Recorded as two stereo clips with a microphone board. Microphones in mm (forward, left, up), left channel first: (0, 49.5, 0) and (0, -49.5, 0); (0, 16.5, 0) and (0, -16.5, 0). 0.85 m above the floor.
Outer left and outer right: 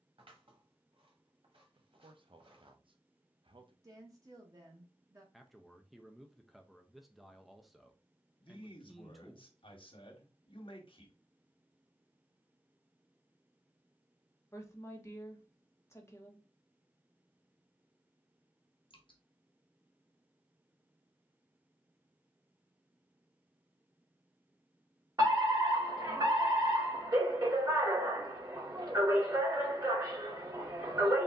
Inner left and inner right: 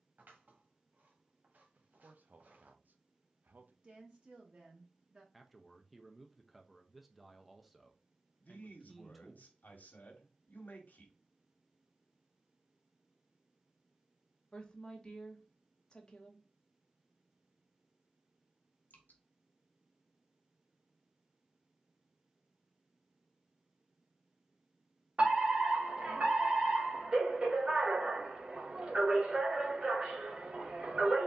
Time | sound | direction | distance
0.2 | scissors | 65° right (ahead or behind) | 1.3 m
1.8 | a man speaking | 60° right (ahead or behind) | 0.6 m
3.8 | a woman speaking | 35° right (ahead or behind) | 0.8 m
5.3 | a man speaking | centre (ahead or behind) | 0.6 m
8.4 | a man speaking | 60° left (ahead or behind) | 1.3 m
14.5 | a woman speaking | 25° left (ahead or behind) | 1.0 m
18.9 | dripping | 60° left (ahead or behind) | 1.1 m
25.2 | a fire alarm | 40° right (ahead or behind) | 1.9 m